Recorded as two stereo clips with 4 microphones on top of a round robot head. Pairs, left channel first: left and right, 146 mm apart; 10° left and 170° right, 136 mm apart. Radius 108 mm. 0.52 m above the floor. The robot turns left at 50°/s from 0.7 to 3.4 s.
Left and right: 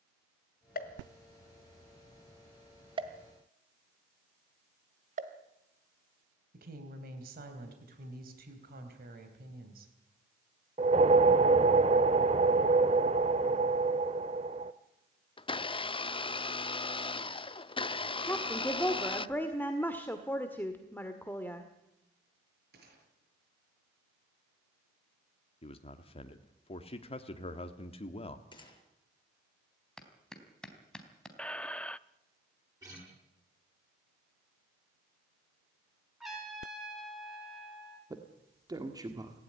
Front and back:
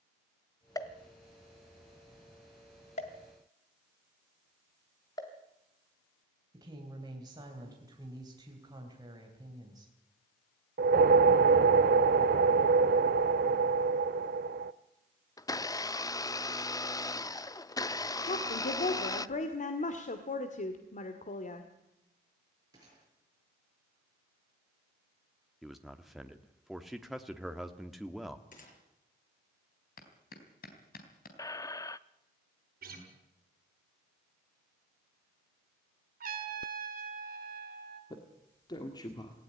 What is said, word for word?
The king remained silent between these two contrary opinions. Captain, give over. A brave man must show fortitude, muttered Kolya. He was not offended, for she trusted her husband too well. But don't you, Mom?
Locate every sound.
0.8 s a pop: 75° left, 1.8 m; by 5.3 s 55° right, 1.8 m
6.5 s a woman speaking: 105° right, 3 m
10.8 s a whoosh: 145° right, 0.6 m
15.4 s a blender: 60° left, 0.6 m
18.3 s a woman speaking: 15° left, 1.7 m
22.7 s a gunshot: 100° right, 7.5 m
25.6 s a man speaking: 100° left, 1.3 m
28.5 s a gunshot: 35° left, 6.5 m
30.0 s a clap: 5° left, 3.5 m
31.4 s a squeak: 15° left, 0.7 m
32.8 s a guitar: 160° right, 8 m
36.2 s a trumpet: straight behind, 3 m
38.1 s a man speaking: 40° right, 1.7 m